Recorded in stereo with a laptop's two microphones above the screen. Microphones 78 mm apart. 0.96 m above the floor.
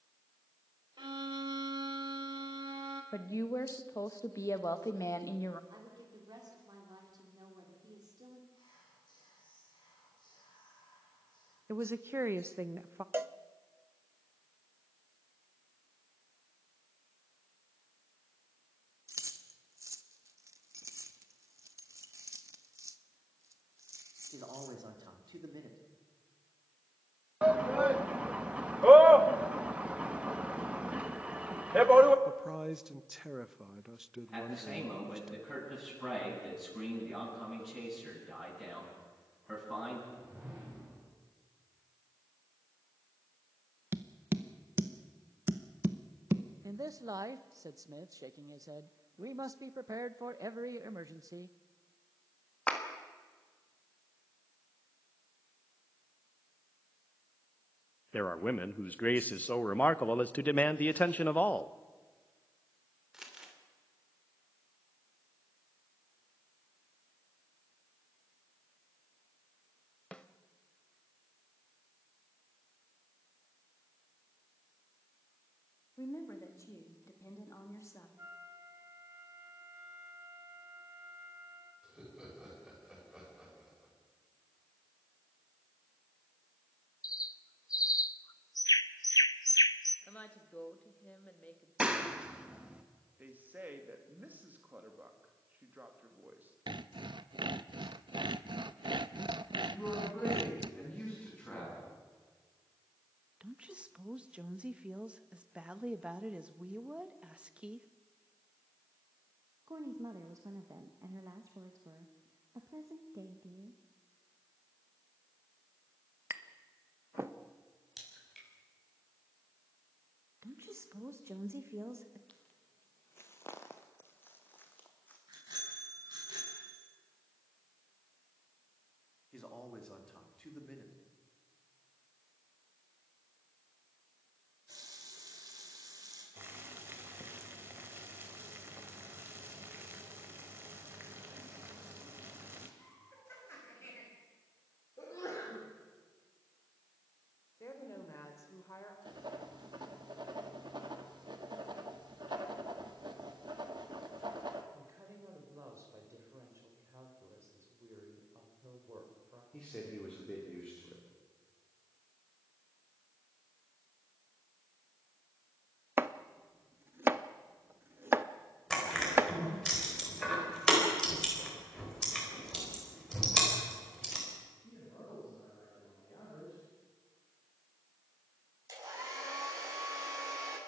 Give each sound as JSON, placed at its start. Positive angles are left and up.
{"t": 1.0, "sound": "a violin", "side_deg": -75, "distance_m": 2.0}
{"t": 3.1, "sound": "a woman speaking", "side_deg": 40, "distance_m": 1.0}
{"t": 5.7, "sound": "a woman speaking", "side_deg": -55, "distance_m": 2.5}
{"t": 8.5, "sound": "whispering", "side_deg": 75, "distance_m": 5.5}
{"t": 11.7, "sound": "a woman speaking", "side_deg": -30, "distance_m": 0.6}
{"t": 13.1, "sound": "a cowbell", "side_deg": -30, "distance_m": 0.6}
{"t": 19.1, "sound": "keys jangling", "side_deg": -40, "distance_m": 0.9}
{"t": 24.3, "sound": "a man speaking", "side_deg": -60, "distance_m": 1.8}
{"t": 27.4, "sound": "a shout", "side_deg": -15, "distance_m": 1.4}
{"t": 32.2, "sound": "a man speaking", "side_deg": -5, "distance_m": 0.7}
{"t": 34.3, "sound": "a man speaking", "side_deg": -5, "distance_m": 9.5}
{"t": 40.1, "sound": "a whoosh", "side_deg": -20, "distance_m": 7.0}
{"t": 43.9, "sound": "tapping", "side_deg": -30, "distance_m": 0.8}
{"t": 46.6, "sound": "a man speaking", "side_deg": -45, "distance_m": 0.6}
{"t": 52.7, "sound": "a clap", "side_deg": 15, "distance_m": 1.4}
{"t": 58.1, "sound": "a man speaking", "side_deg": 20, "distance_m": 0.5}
{"t": 63.1, "sound": "crumpling", "side_deg": -10, "distance_m": 3.0}
{"t": 70.1, "sound": "a snare drum", "side_deg": 10, "distance_m": 0.9}
{"t": 76.0, "sound": "a woman speaking", "side_deg": 40, "distance_m": 1.8}
{"t": 78.2, "sound": "a flute", "side_deg": -35, "distance_m": 2.5}
{"t": 81.8, "sound": "laughter", "side_deg": -10, "distance_m": 5.5}
{"t": 87.0, "sound": "a bird", "side_deg": 50, "distance_m": 0.5}
{"t": 90.1, "sound": "a woman speaking", "side_deg": 20, "distance_m": 1.3}
{"t": 91.8, "sound": "a clap", "side_deg": -10, "distance_m": 1.2}
{"t": 93.2, "sound": "a woman speaking", "side_deg": -20, "distance_m": 1.8}
{"t": 96.7, "sound": "sawing", "side_deg": -80, "distance_m": 0.5}
{"t": 99.7, "sound": "a man speaking", "side_deg": 20, "distance_m": 8.0}
{"t": 103.4, "sound": "a woman speaking", "side_deg": -15, "distance_m": 1.1}
{"t": 109.7, "sound": "a woman speaking", "side_deg": -45, "distance_m": 1.2}
{"t": 116.3, "sound": "tapping", "side_deg": -30, "distance_m": 0.8}
{"t": 118.0, "sound": "a crack", "side_deg": 0, "distance_m": 6.5}
{"t": 120.4, "sound": "a woman speaking", "side_deg": -30, "distance_m": 1.1}
{"t": 122.3, "sound": "footsteps", "side_deg": 15, "distance_m": 1.4}
{"t": 125.3, "sound": "a bicycle bell", "side_deg": -60, "distance_m": 6.5}
{"t": 129.3, "sound": "a man speaking", "side_deg": 10, "distance_m": 1.9}
{"t": 134.7, "sound": "a running tap", "side_deg": -50, "distance_m": 2.5}
{"t": 136.4, "sound": "boiling", "side_deg": -30, "distance_m": 1.5}
{"t": 142.8, "sound": "laughter", "side_deg": 35, "distance_m": 5.0}
{"t": 145.0, "sound": "a sneeze", "side_deg": 40, "distance_m": 3.0}
{"t": 147.6, "sound": "a woman speaking", "side_deg": 40, "distance_m": 3.0}
{"t": 149.1, "sound": "writing", "side_deg": -70, "distance_m": 1.4}
{"t": 154.7, "sound": "a woman speaking", "side_deg": -40, "distance_m": 4.0}
{"t": 159.5, "sound": "a man speaking", "side_deg": 15, "distance_m": 2.5}
{"t": 166.0, "sound": "chopping", "side_deg": -30, "distance_m": 0.7}
{"t": 168.7, "sound": "crushing", "side_deg": 10, "distance_m": 4.0}
{"t": 174.6, "sound": "a man speaking", "side_deg": 55, "distance_m": 5.5}
{"t": 178.7, "sound": "a hair dryer", "side_deg": -45, "distance_m": 7.0}